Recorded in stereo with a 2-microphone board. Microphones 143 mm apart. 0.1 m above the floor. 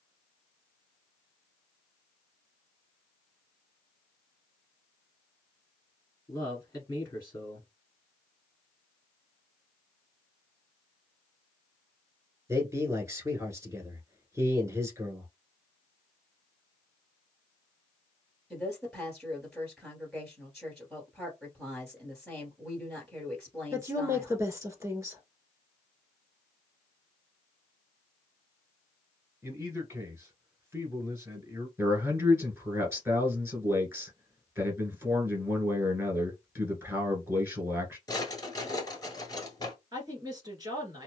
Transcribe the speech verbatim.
Love had made her so. They'd be like sweethearts together, he and his girl. To this, the pastor of the First Congregational Church at Oak Park replies in the same "we do not care to explain" But you'll style. Make the best of things. In either case, feebleness and ir- There are hundreds and perhaps thousands of lakes that have been formed in one way or another through the power of glacial action. I think Mister John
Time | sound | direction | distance
6.3 | a man speaking | 20° left (ahead or behind) | 1.6 m
12.5 | a man speaking | 20° right (ahead or behind) | 1.1 m
18.5 | a woman speaking | centre (ahead or behind) | 1.6 m
23.7 | a woman speaking | 20° right (ahead or behind) | 1.3 m
29.4 | a man speaking | 20° right (ahead or behind) | 1.2 m
31.8 | a man speaking | 15° right (ahead or behind) | 1.4 m
38.1 | a drawer | 30° left (ahead or behind) | 1.0 m
39.9 | a woman speaking | 25° right (ahead or behind) | 1.5 m